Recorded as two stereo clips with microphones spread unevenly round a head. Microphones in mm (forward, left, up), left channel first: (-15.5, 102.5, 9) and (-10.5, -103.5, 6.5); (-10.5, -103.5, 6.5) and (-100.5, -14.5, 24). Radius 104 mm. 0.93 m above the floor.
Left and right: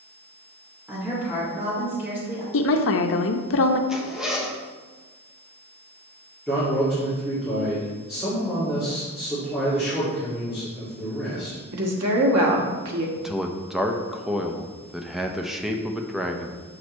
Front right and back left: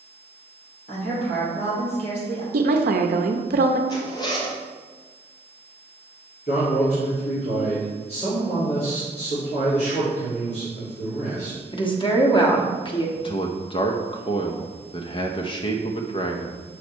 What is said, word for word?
On her part, Robin scarcely Keep my fire going, put all my John Rokesmith replied, "Some among us supply the shortcomings of the rest." It is very well, Pierre. Till a dark coil that had the shape of a dragon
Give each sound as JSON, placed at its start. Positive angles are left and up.
{"t": 0.9, "sound": "a woman speaking", "azimuth_deg": -10, "distance_m": 2.5}
{"t": 2.5, "sound": "a woman speaking", "azimuth_deg": 110, "distance_m": 0.7}
{"t": 3.9, "sound": "a zipper", "azimuth_deg": 0, "distance_m": 0.9}
{"t": 6.5, "sound": "a man speaking", "azimuth_deg": 0, "distance_m": 2.0}
{"t": 11.7, "sound": "a woman speaking", "azimuth_deg": -95, "distance_m": 1.4}
{"t": 13.2, "sound": "a man speaking", "azimuth_deg": 0, "distance_m": 0.6}